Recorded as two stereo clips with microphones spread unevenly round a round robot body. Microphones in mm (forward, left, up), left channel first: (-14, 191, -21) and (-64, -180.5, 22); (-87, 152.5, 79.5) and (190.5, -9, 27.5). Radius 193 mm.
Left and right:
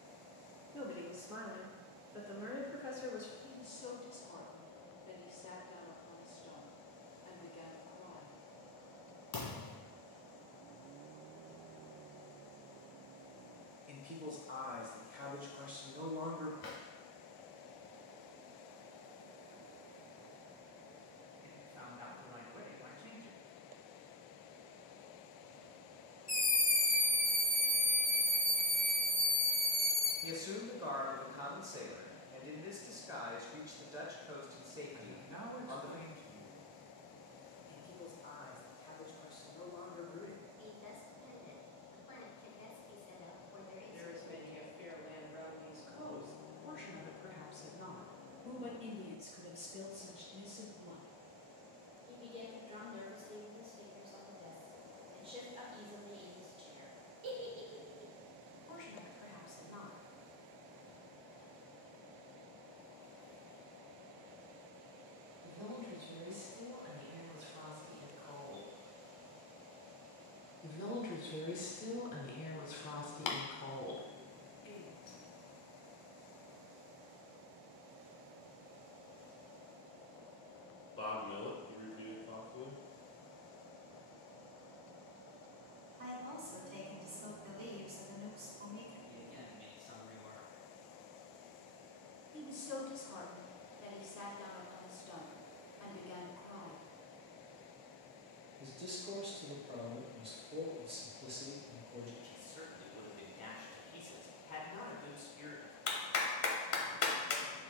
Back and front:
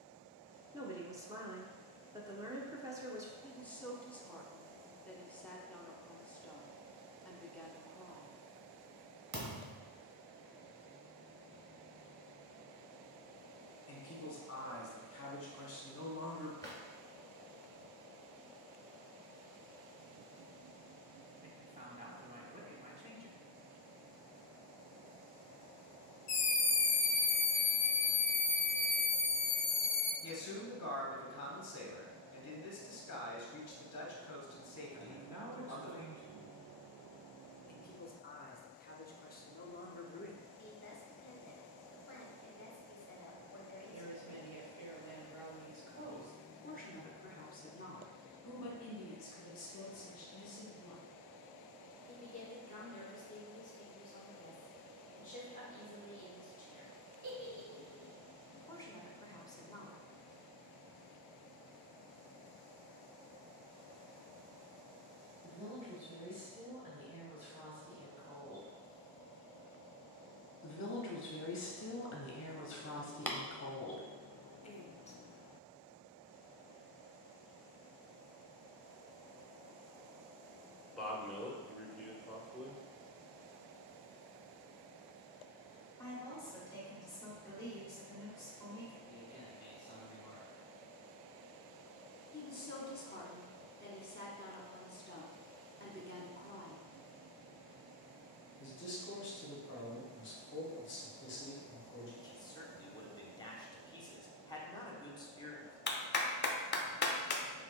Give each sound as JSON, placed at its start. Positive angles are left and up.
{"t": 0.7, "sound": "a woman speaking", "azimuth_deg": -5, "distance_m": 0.9}
{"t": 3.4, "sound": "a woman speaking", "azimuth_deg": 50, "distance_m": 0.9}
{"t": 9.3, "sound": "a thud", "azimuth_deg": 30, "distance_m": 1.9}
{"t": 13.9, "sound": "a man speaking", "azimuth_deg": -165, "distance_m": 1.1}
{"t": 16.6, "sound": "a drawer", "azimuth_deg": 30, "distance_m": 1.3}
{"t": 21.4, "sound": "a man speaking", "azimuth_deg": -15, "distance_m": 1.2}
{"t": 26.3, "sound": "a scream", "azimuth_deg": 160, "distance_m": 1.0}
{"t": 30.2, "sound": "a man speaking", "azimuth_deg": 175, "distance_m": 1.2}
{"t": 34.9, "sound": "a man speaking", "azimuth_deg": -80, "distance_m": 1.0}
{"t": 37.7, "sound": "a man speaking", "azimuth_deg": 115, "distance_m": 0.8}
{"t": 40.6, "sound": "a woman speaking", "azimuth_deg": 110, "distance_m": 1.0}
{"t": 43.9, "sound": "a woman speaking", "azimuth_deg": -20, "distance_m": 1.6}
{"t": 46.5, "sound": "a woman speaking", "azimuth_deg": 90, "distance_m": 1.1}
{"t": 48.4, "sound": "a woman speaking", "azimuth_deg": -170, "distance_m": 1.2}
{"t": 52.1, "sound": "a woman speaking", "azimuth_deg": -165, "distance_m": 1.2}
{"t": 57.2, "sound": "a giggle", "azimuth_deg": -65, "distance_m": 0.9}
{"t": 58.5, "sound": "a woman speaking", "azimuth_deg": 65, "distance_m": 1.1}
{"t": 65.4, "sound": "a woman speaking", "azimuth_deg": -105, "distance_m": 1.7}
{"t": 70.6, "sound": "a woman speaking", "azimuth_deg": 115, "distance_m": 0.9}
{"t": 73.3, "sound": "tapping", "azimuth_deg": 60, "distance_m": 0.8}
{"t": 74.6, "sound": "a woman speaking", "azimuth_deg": 75, "distance_m": 0.9}
{"t": 81.0, "sound": "a man speaking", "azimuth_deg": 40, "distance_m": 1.1}
{"t": 86.0, "sound": "a woman speaking", "azimuth_deg": -120, "distance_m": 1.5}
{"t": 89.1, "sound": "a man speaking", "azimuth_deg": -135, "distance_m": 1.7}
{"t": 92.3, "sound": "a woman speaking", "azimuth_deg": 70, "distance_m": 1.2}
{"t": 98.6, "sound": "a man speaking", "azimuth_deg": -170, "distance_m": 1.3}
{"t": 102.2, "sound": "a man speaking", "azimuth_deg": 65, "distance_m": 1.1}
{"t": 105.9, "sound": "a clap", "azimuth_deg": 95, "distance_m": 0.7}